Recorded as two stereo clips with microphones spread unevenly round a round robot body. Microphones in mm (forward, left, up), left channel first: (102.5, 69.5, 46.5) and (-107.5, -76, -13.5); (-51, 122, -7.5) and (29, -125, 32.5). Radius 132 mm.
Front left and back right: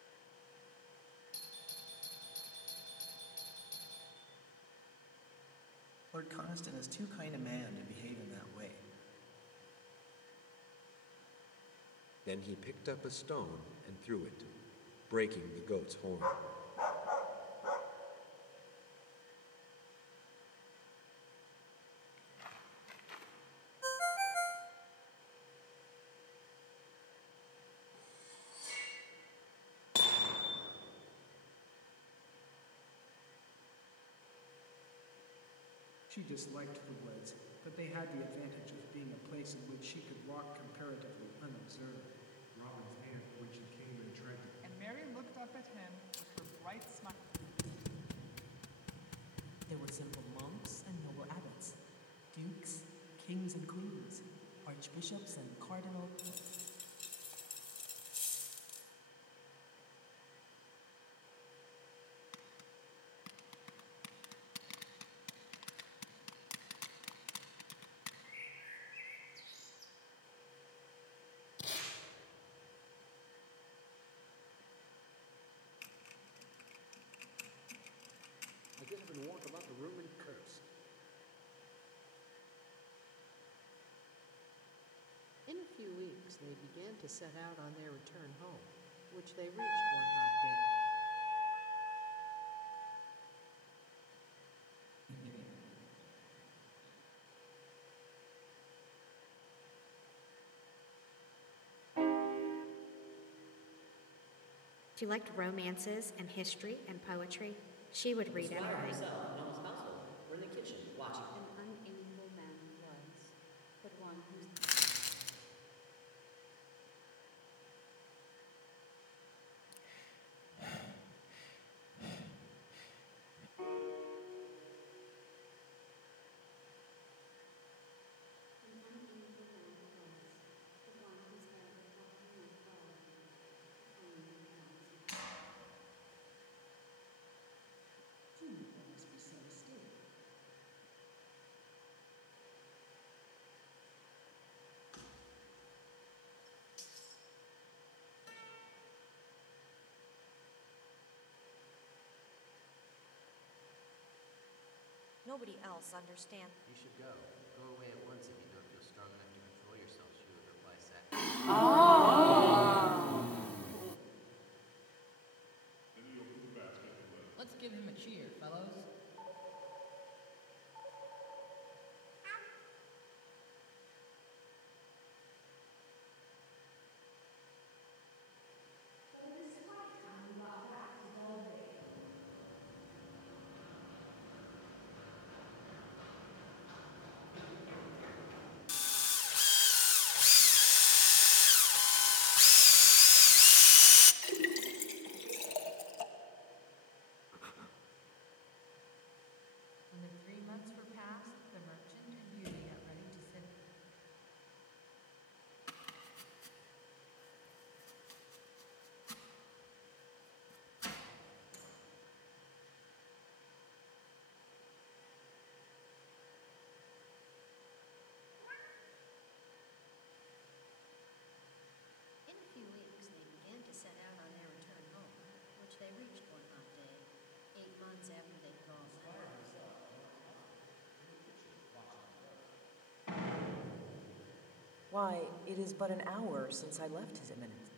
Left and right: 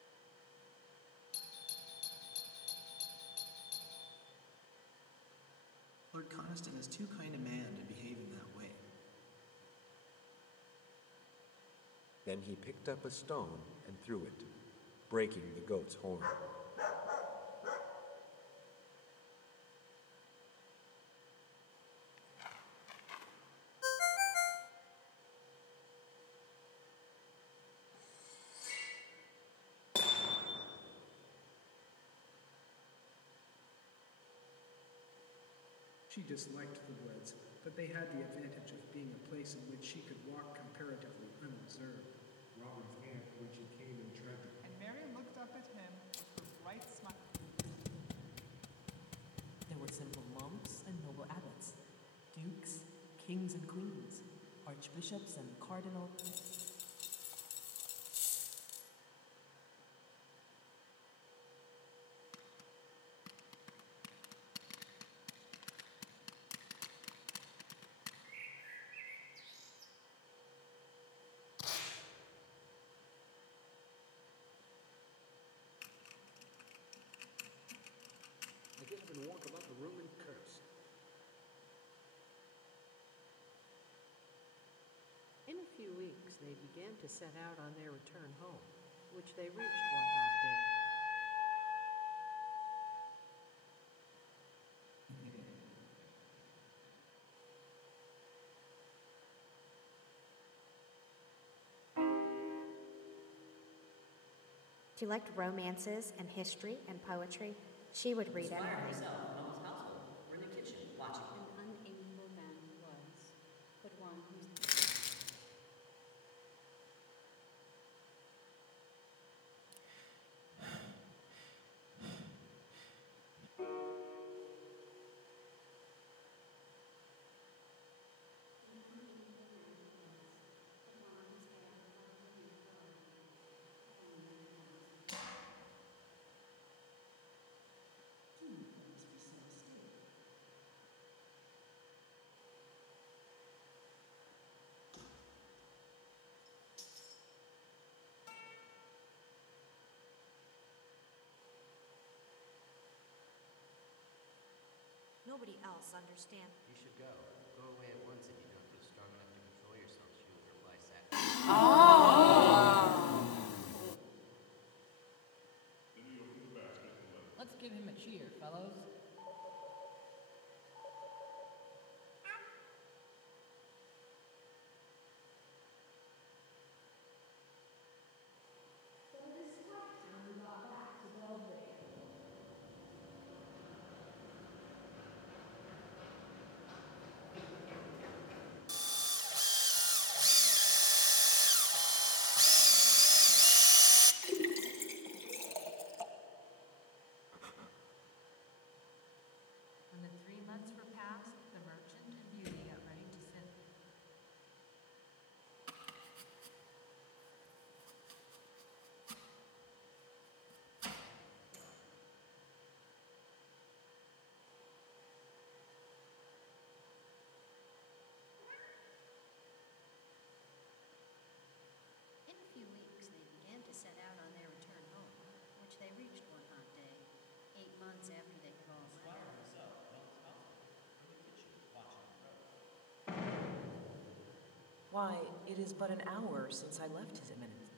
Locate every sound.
1.3 s a doorbell: 80° left, 9.5 m
6.1 s a man speaking: 55° right, 1.8 m
12.3 s a man speaking: 60° left, 0.9 m
16.2 s a dog barking: 55° left, 1.7 m
22.2 s footsteps: 95° left, 3.5 m; by 23.3 s 85° left, 3 m
23.8 s a ringtone: 125° left, 0.6 m
27.9 s cutlery clinking: 50° left, 9.5 m
29.9 s hammering: 25° left, 6 m
36.1 s a man speaking: 50° left, 3.5 m
42.5 s a man speaking: 10° right, 5.5 m
44.6 s a woman speaking: 55° right, 2 m
46.1 s tape being pulled: 55° left, 1.5 m
49.7 s a woman speaking: 30° left, 2 m
56.2 s a dropped coin: 95° left, 3 m
62.3 s tapping: 30° left, 1.7 m
68.2 s a bird: 45° right, 3 m
71.6 s tape being pulled: 100° left, 7 m
75.8 s typing on a keyboard: 75° left, 1.3 m
78.8 s a man speaking: 130° right, 1.1 m
85.5 s a woman speaking: 165° right, 0.9 m
89.6 s a trumpet: 80° left, 8.5 m
95.1 s laughter: 80° right, 9.5 m
102.0 s a piano: 95° right, 1.5 m
105.0 s a woman speaking: 15° left, 1.0 m
108.3 s a man speaking: 75° right, 6.5 m
111.3 s a woman speaking: 90° left, 1.2 m
114.6 s crushing: 35° left, 1.9 m
119.7 s breathing: 25° right, 0.7 m
123.6 s a piano: 25° left, 8 m
128.6 s a woman speaking: 65° right, 9 m
135.1 s a clap: 5° left, 6 m
138.4 s a woman speaking: 90° right, 8.5 m
144.9 s keys jangling: straight ahead, 3.5 m
148.3 s a guitar: 85° left, 7 m
155.2 s a woman speaking: 70° right, 1.0 m
156.7 s a man speaking: 75° right, 3 m
161.1 s a gasp: 120° left, 0.8 m
165.9 s a man speaking: 50° left, 8.5 m
167.4 s a man speaking: 15° left, 2.5 m
169.2 s a phone ringing: 35° left, 3.5 m
172.2 s a child speaking: 100° right, 2.5 m
179.1 s a woman speaking: 5° left, 7 m
181.8 s running footsteps: 5° right, 3.5 m; by 188.6 s 20° left, 8.5 m
188.7 s a drill: 10° left, 0.8 m
194.2 s a splash: 10° left, 1.8 m
197.3 s breathing: 50° right, 1.5 m
199.9 s a woman speaking: 95° left, 2 m
202.4 s a door slam: 60° left, 3 m
205.7 s chopping: 45° right, 2 m
211.5 s a microwave: 20° right, 7 m
218.4 s a cat meowing: 5° right, 2 m
222.3 s a woman speaking: 75° left, 2 m
228.7 s a man speaking: 85° left, 7 m
233.1 s a gunshot: 25° left, 9.5 m
234.9 s a woman speaking: 85° right, 1.1 m